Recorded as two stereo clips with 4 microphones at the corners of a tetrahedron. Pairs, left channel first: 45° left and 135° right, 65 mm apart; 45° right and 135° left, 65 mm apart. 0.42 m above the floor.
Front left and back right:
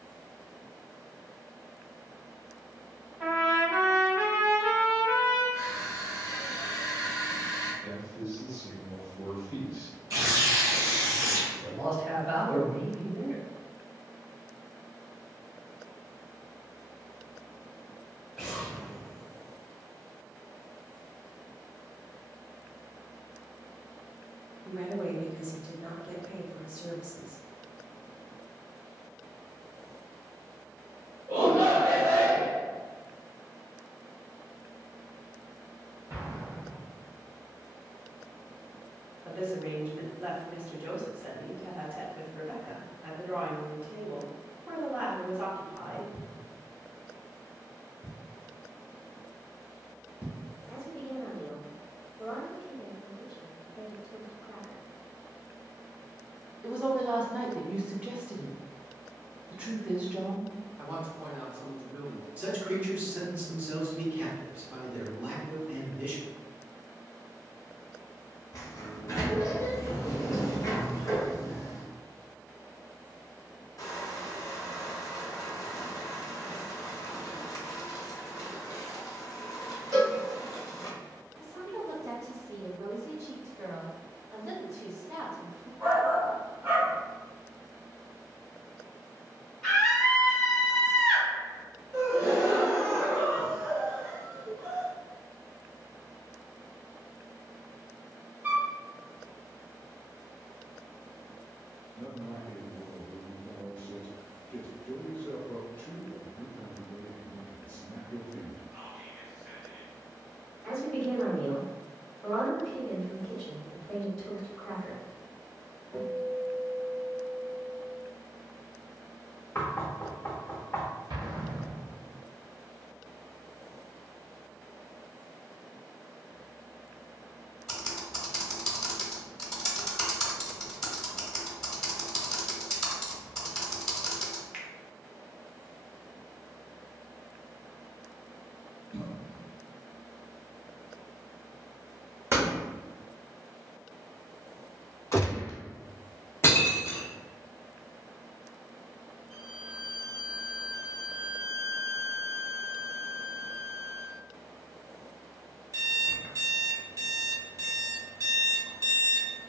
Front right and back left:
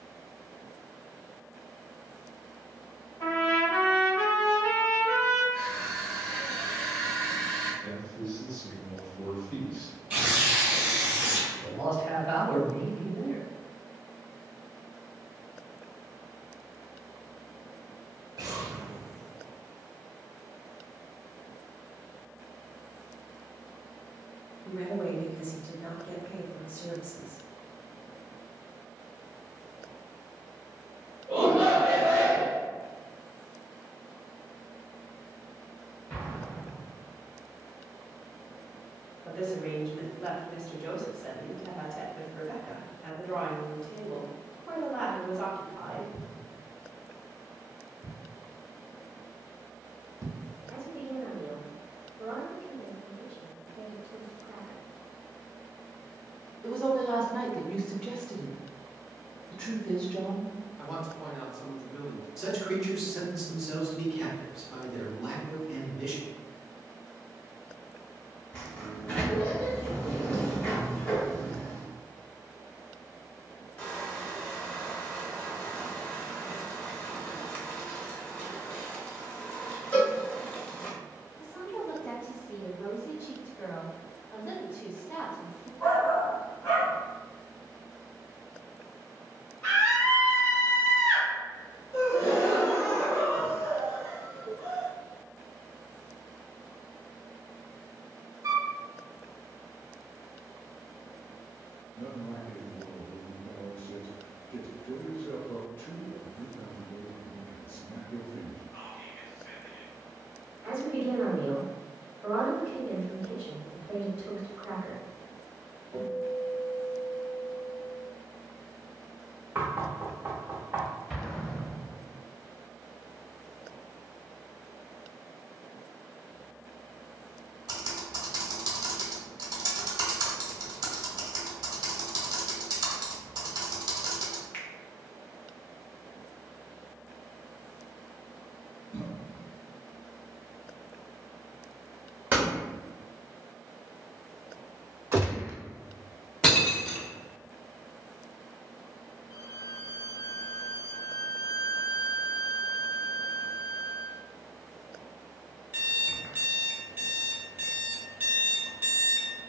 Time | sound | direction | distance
3.2 | a trumpet | 70° right | 1.3 m
5.5 | crushing | 25° left | 0.9 m
7.8 | a man speaking | 100° right | 1.3 m
10.1 | tearing paper | 155° right | 1.2 m
11.6 | a man speaking | 45° right | 1.7 m
18.4 | an explosion | 125° left | 0.8 m
24.6 | a woman speaking | 75° right | 0.9 m
31.3 | a shout | 150° right | 1.1 m
36.1 | an explosion | 100° right | 1.0 m
39.2 | a woman speaking | 110° right | 0.9 m
46.1 | a thud | 160° left | 0.6 m
50.7 | a woman speaking | 135° left | 0.8 m
56.6 | a woman speaking | 95° right | 0.7 m
60.8 | a man speaking | 150° right | 0.7 m
62.4 | a man speaking | 150° right | 1.0 m
68.5 | a sliding door | 20° left | 0.9 m
73.8 | crushing | 15° left | 0.8 m
79.9 | a cowbell | 105° right | 1.2 m
81.3 | a woman speaking | 100° right | 1.7 m
85.8 | a shout | 80° right | 1.5 m
89.6 | a scream | 40° right | 1.7 m
91.9 | a gasp | 75° right | 1.2 m
98.4 | a flute | 160° left | 0.7 m
102.0 | a man speaking | 10° right | 0.9 m
108.7 | whispering | 75° right | 1.5 m
110.6 | a woman speaking | 105° left | 1.4 m
115.9 | a guitar | 115° left | 0.8 m
119.5 | knocking | 85° left | 0.6 m
121.1 | an explosion | 130° right | 0.6 m
127.7 | typing on a keyboard | 125° left | 0.7 m
134.5 | a finger snap | 75° right | 0.7 m
138.9 | a cough | 35° right | 1.0 m
142.3 | a door slam | 175° right | 0.8 m
145.1 | a gunshot | 90° left | 0.6 m
146.4 | breaking glass | 20° left | 0.5 m
149.3 | a violin | 35° right | 0.8 m
155.7 | an alarm clock | 170° right | 0.6 m